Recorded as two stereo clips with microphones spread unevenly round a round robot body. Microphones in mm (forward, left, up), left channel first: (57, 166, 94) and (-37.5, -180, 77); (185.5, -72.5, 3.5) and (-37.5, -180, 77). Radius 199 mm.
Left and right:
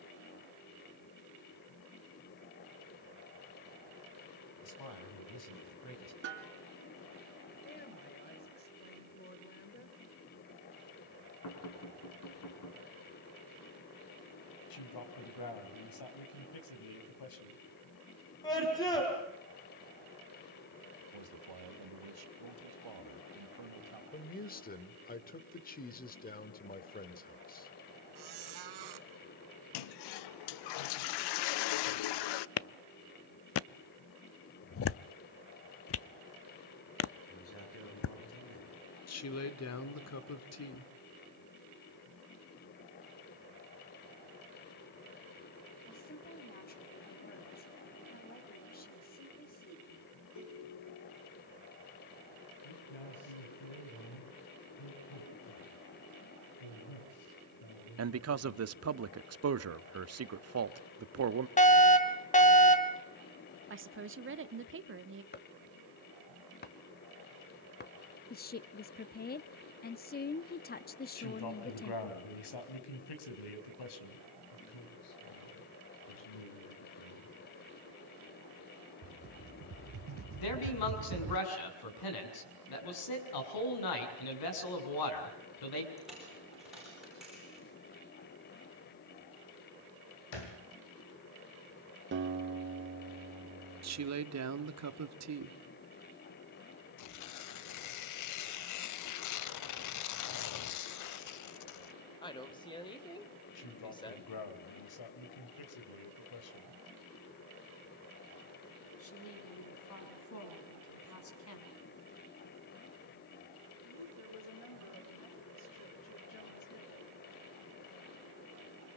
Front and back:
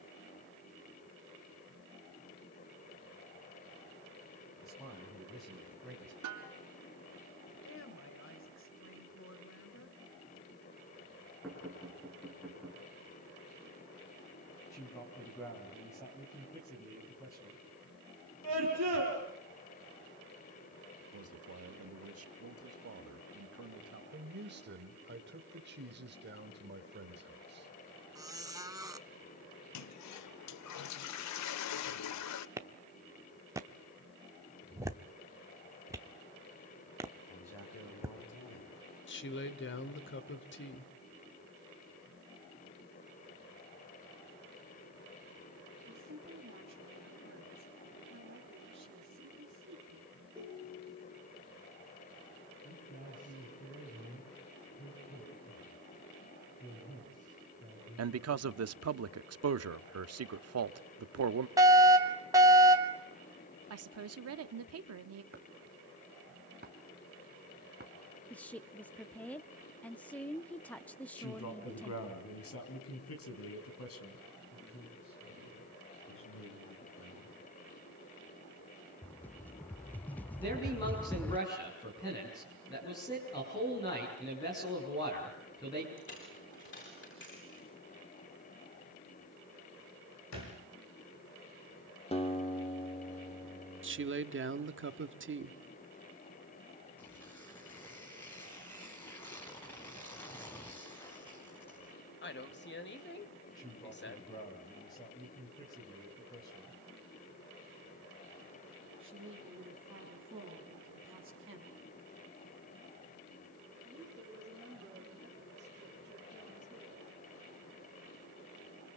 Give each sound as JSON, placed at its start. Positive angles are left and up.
{"t": 4.6, "sound": "a man speaking", "azimuth_deg": 100, "distance_m": 4.5}
{"t": 6.2, "sound": "a snare drum", "azimuth_deg": -165, "distance_m": 5.5}
{"t": 7.6, "sound": "a woman speaking", "azimuth_deg": 10, "distance_m": 3.0}
{"t": 11.4, "sound": "knocking", "azimuth_deg": 115, "distance_m": 6.5}
{"t": 14.7, "sound": "a man speaking", "azimuth_deg": 105, "distance_m": 4.0}
{"t": 18.4, "sound": "a scream", "azimuth_deg": 155, "distance_m": 4.5}
{"t": 21.1, "sound": "a man speaking", "azimuth_deg": -120, "distance_m": 2.5}
{"t": 24.1, "sound": "a man speaking", "azimuth_deg": 140, "distance_m": 1.6}
{"t": 28.1, "sound": "a squeak", "azimuth_deg": -80, "distance_m": 1.2}
{"t": 29.7, "sound": "a toilet flushing", "azimuth_deg": 50, "distance_m": 0.5}
{"t": 32.6, "sound": "a clap", "azimuth_deg": 110, "distance_m": 0.6}
{"t": 37.3, "sound": "a man speaking", "azimuth_deg": 20, "distance_m": 8.5}
{"t": 39.1, "sound": "a woman speaking", "azimuth_deg": 30, "distance_m": 2.0}
{"t": 45.9, "sound": "a woman speaking", "azimuth_deg": 140, "distance_m": 4.5}
{"t": 50.4, "sound": "a ringtone", "azimuth_deg": 120, "distance_m": 3.5}
{"t": 52.6, "sound": "a man speaking", "azimuth_deg": 90, "distance_m": 10.0}
{"t": 58.0, "sound": "a man speaking", "azimuth_deg": -135, "distance_m": 1.0}
{"t": 61.6, "sound": "a fire alarm", "azimuth_deg": 105, "distance_m": 2.0}
{"t": 63.7, "sound": "a woman speaking", "azimuth_deg": -145, "distance_m": 1.1}
{"t": 65.3, "sound": "chopping", "azimuth_deg": 140, "distance_m": 0.8}
{"t": 68.3, "sound": "a woman speaking", "azimuth_deg": 45, "distance_m": 0.7}
{"t": 71.2, "sound": "a man speaking", "azimuth_deg": 55, "distance_m": 4.0}
{"t": 74.5, "sound": "a man speaking", "azimuth_deg": 70, "distance_m": 7.0}
{"t": 79.0, "sound": "a rattle", "azimuth_deg": -55, "distance_m": 0.6}
{"t": 80.4, "sound": "a man speaking", "azimuth_deg": 100, "distance_m": 6.5}
{"t": 86.0, "sound": "a dropped coin", "azimuth_deg": -15, "distance_m": 8.5}
{"t": 90.3, "sound": "a thud", "azimuth_deg": 60, "distance_m": 5.0}
{"t": 92.1, "sound": "a guitar", "azimuth_deg": -45, "distance_m": 2.0}
{"t": 93.8, "sound": "a woman speaking", "azimuth_deg": -110, "distance_m": 1.5}
{"t": 97.0, "sound": "tearing paper", "azimuth_deg": 115, "distance_m": 0.6}
{"t": 102.2, "sound": "a woman speaking", "azimuth_deg": -5, "distance_m": 2.5}
{"t": 103.5, "sound": "a man speaking", "azimuth_deg": 95, "distance_m": 3.5}
{"t": 109.0, "sound": "a woman speaking", "azimuth_deg": 125, "distance_m": 6.5}
{"t": 113.8, "sound": "a woman speaking", "azimuth_deg": 105, "distance_m": 9.0}